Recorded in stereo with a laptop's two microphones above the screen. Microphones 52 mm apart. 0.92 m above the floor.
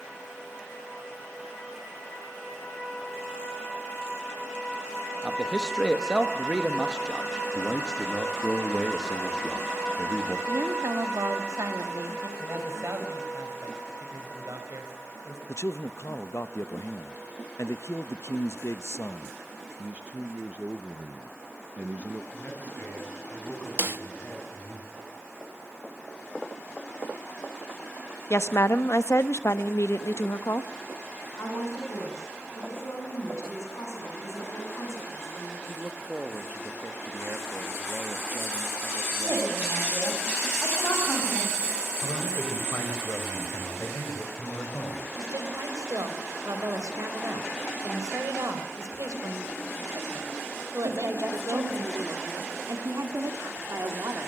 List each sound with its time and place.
5.2 s a man speaking: 15° right (ahead or behind), 1.4 m
7.5 s a man speaking: 15° left (ahead or behind), 1.0 m
10.5 s a woman speaking: 75° right (ahead or behind), 1.6 m
12.4 s a man speaking: 65° right (ahead or behind), 6 m
15.5 s a man speaking: 60° left (ahead or behind), 0.7 m
19.8 s a man speaking: 25° right (ahead or behind), 0.8 m
22.3 s a man speaking: 30° left (ahead or behind), 9 m
23.8 s a snare drum: 40° right (ahead or behind), 0.8 m
28.3 s a woman speaking: 65° left (ahead or behind), 0.9 m
31.4 s a woman speaking: 70° left (ahead or behind), 7.5 m
35.7 s a man speaking: 30° right (ahead or behind), 1.0 m
39.2 s a woman speaking: 70° left (ahead or behind), 5.5 m
42.0 s a man speaking: 80° left, 3.5 m
45.2 s a woman speaking: 80° right, 4 m
50.8 s a woman speaking: 65° right (ahead or behind), 2.5 m